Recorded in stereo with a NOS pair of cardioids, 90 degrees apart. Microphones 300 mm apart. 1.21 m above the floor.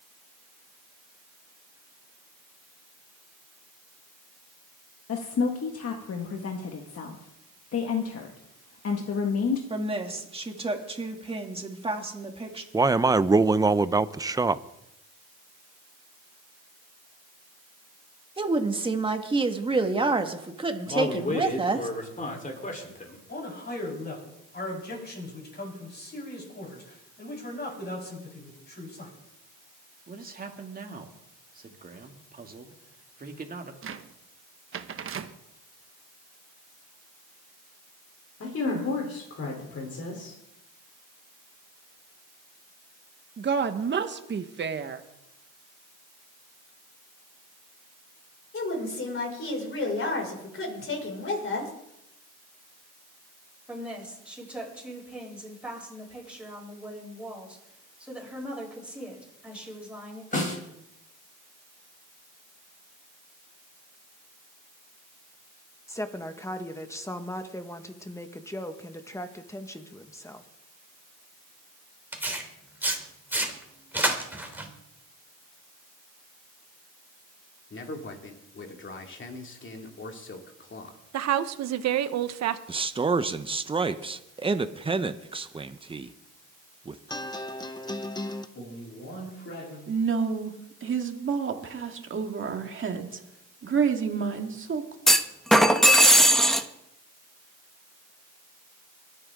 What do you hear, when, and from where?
5.1 s a woman speaking: 55° left, 1.8 m
9.7 s a woman speaking: 20° right, 2.5 m
12.7 s a man speaking: 10° right, 0.6 m
18.4 s a woman speaking: 15° right, 1.8 m
20.9 s a man speaking: 25° left, 4 m
23.3 s a man speaking: 35° left, 9.5 m
30.1 s a man speaking: 30° right, 2.5 m
33.8 s a cupboard door: 45° right, 1.1 m
38.4 s a woman speaking: 50° left, 3.5 m
43.4 s a woman speaking: 35° right, 1.2 m
48.5 s a woman speaking: 45° left, 5.5 m
53.7 s a woman speaking: 5° right, 7 m
60.3 s a snare drum: 25° left, 7.5 m
65.9 s a woman speaking: 10° left, 1.6 m
72.1 s tearing paper: 5° right, 3 m
77.7 s a man speaking: 40° left, 2.5 m
81.1 s a woman speaking: 65° right, 1.2 m
82.7 s a man speaking: 20° right, 0.8 m
87.1 s a guitar: 15° left, 1.0 m
88.5 s a man speaking: 50° left, 8.5 m
89.9 s a woman speaking: 40° right, 2 m
95.1 s a clunk: straight ahead, 1.2 m